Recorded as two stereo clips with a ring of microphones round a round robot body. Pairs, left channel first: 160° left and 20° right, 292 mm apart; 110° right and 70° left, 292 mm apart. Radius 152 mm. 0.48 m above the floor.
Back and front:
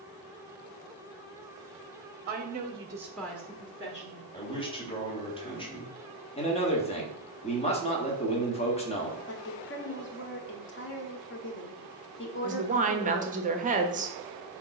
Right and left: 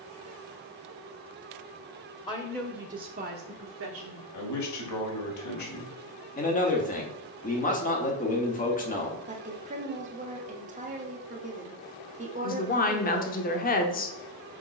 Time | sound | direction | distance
2.3 | a woman speaking | 50° right | 1.0 m
4.3 | a man speaking | 130° right | 2.5 m
6.4 | a man speaking | 150° right | 1.4 m
9.3 | a woman speaking | 125° left | 1.3 m
12.4 | a woman speaking | 70° right | 1.0 m